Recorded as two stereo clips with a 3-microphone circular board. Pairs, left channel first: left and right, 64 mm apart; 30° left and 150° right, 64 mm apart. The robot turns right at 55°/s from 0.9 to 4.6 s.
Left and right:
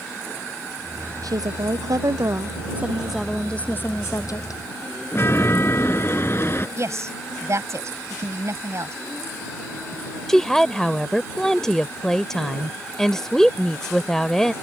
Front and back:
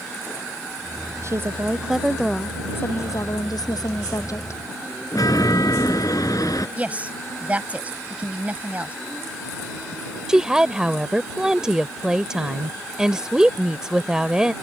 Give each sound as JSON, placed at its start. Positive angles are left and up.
{"t": 1.2, "sound": "a woman speaking", "azimuth_deg": -110}
{"t": 5.1, "sound": "a chime", "azimuth_deg": 45}
{"t": 6.8, "sound": "a woman speaking", "azimuth_deg": -90}
{"t": 10.3, "sound": "a woman speaking", "azimuth_deg": 155}